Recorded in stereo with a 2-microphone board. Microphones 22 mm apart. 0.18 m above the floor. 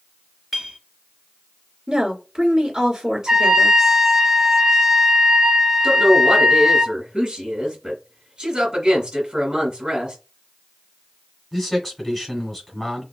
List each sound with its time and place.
0.5 s a clink: centre (ahead or behind), 2 m
1.9 s a woman speaking: 20° right (ahead or behind), 1.8 m
3.3 s a trumpet: 20° right (ahead or behind), 1.0 m
5.8 s a woman speaking: 35° right (ahead or behind), 1.9 m
11.5 s a man speaking: 15° left (ahead or behind), 1.6 m